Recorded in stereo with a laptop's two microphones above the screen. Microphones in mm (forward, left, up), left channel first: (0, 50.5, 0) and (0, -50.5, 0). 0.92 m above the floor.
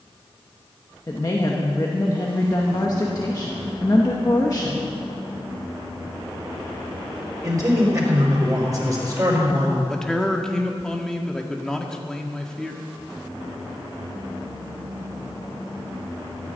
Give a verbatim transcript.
It may have been written at Henry Dunbar's dictation and under coercion. In taking economic walks as the starting blow, a terror came upon me that I could not explain my fear.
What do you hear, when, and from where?
1.1 s a woman speaking: 40° left (ahead or behind), 1.0 m
7.4 s a man speaking: 35° right (ahead or behind), 3.5 m
9.9 s a man speaking: 5° left (ahead or behind), 1.8 m